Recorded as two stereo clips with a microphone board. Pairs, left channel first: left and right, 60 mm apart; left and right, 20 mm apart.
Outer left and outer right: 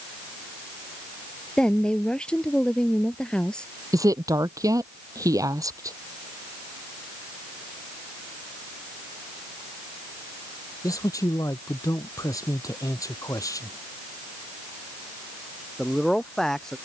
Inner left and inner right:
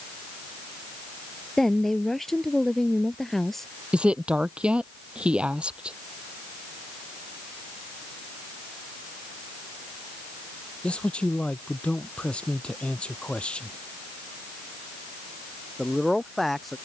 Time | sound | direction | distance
1.6 | a woman speaking | 15° left (ahead or behind) | ?
3.9 | a woman speaking | 75° right (ahead or behind) | ?
10.8 | a man speaking | 75° left (ahead or behind) | ?
15.8 | a man speaking | 10° left (ahead or behind) | ?